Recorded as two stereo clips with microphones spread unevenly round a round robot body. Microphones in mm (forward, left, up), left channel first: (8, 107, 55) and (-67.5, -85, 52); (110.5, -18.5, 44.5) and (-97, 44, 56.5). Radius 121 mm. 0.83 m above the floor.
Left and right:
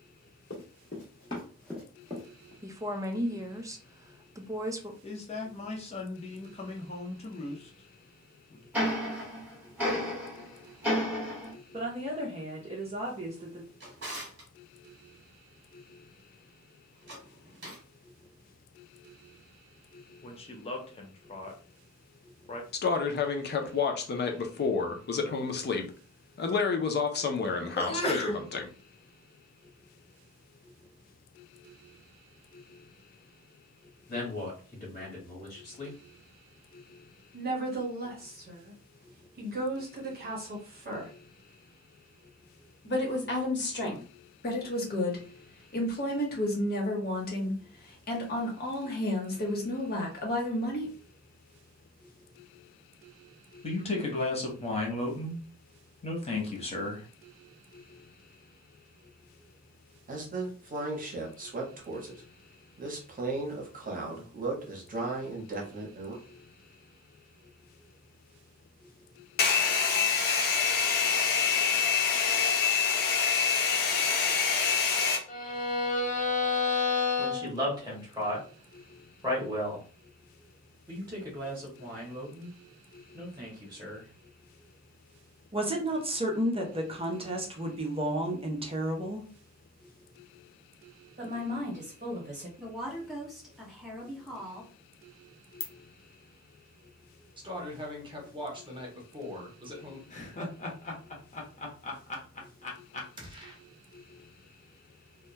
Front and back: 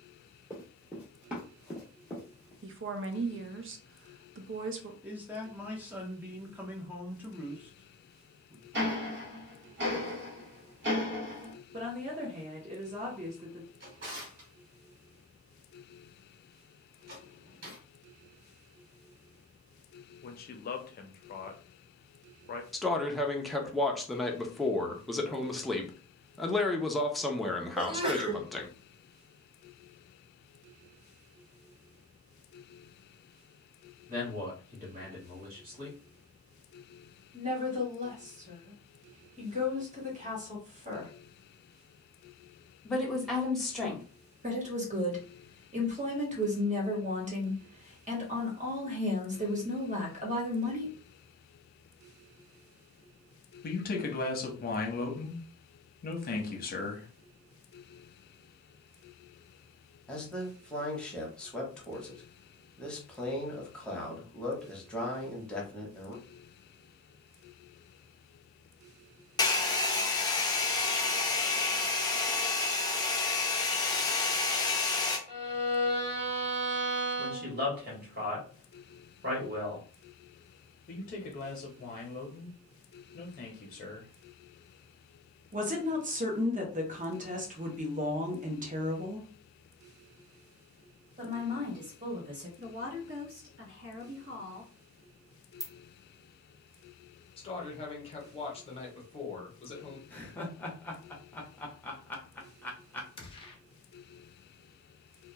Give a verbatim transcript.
Before many years, the boys were... Is that my sunbeam coming home to roost? But on the other hand, it is obvious that the... When she loved him, Trot, right... Started having kept watch the night before, was at home asleep, and Larry was off somewhere in the house treasure hunting. Then what? He demanded maliciously. Nevertheless, sir, he goes to the castle first. But it was Adam's strength. Credit was good, employment was never wanting, and on all hands there was no lack of either money. Will you take a glass of wine, Loden? No, thank you, sir. As the flying ship swept towards it, this plain of cloud looked as dry, indefinite, and... When she loved him, Trot, right well. Will you take a glass of wine, Loden? No, thank you, sir. Was it not certain that the contest would be long and terrible? But my mind is full of a certain... The water ghost of Harrowby Hall. Started having kept watch the night before, was at home...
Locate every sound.
0.5 s running footsteps: 85° left, 1.1 m; by 2.5 s 100° right, 0.9 m
2.6 s a woman speaking: 175° left, 0.5 m
5.0 s a man speaking: 80° left, 0.7 m
8.7 s ticking: 170° left, 1.2 m
11.7 s a woman speaking: 155° right, 0.8 m
13.8 s a drawer: 145° right, 1.2 m
20.2 s a man speaking: 10° left, 0.6 m
22.7 s a man speaking: 70° left, 0.6 m
27.8 s a sneeze: 105° left, 0.8 m
34.1 s a man speaking: 120° left, 1.3 m
37.3 s a woman speaking: 145° right, 1.3 m
42.9 s a woman speaking: 70° left, 1.1 m
44.4 s a woman speaking: 105° left, 1.1 m
53.6 s a man speaking: 15° left, 0.8 m
60.1 s a man speaking: 95° right, 0.9 m
69.4 s a hair dryer: 45° left, 0.6 m
75.3 s a violin: 120° left, 0.6 m
77.2 s a man speaking: 175° right, 1.3 m
80.9 s a man speaking: 50° right, 0.8 m
85.5 s a woman speaking: 160° right, 0.8 m
91.2 s a woman speaking: 155° right, 1.3 m
92.6 s a woman speaking: 160° left, 1.4 m
95.6 s a ringtone: 85° left, 0.7 m
97.4 s a man speaking: 60° right, 1.0 m
100.1 s laughter: 55° left, 0.9 m
103.2 s a gunshot: 60° right, 0.7 m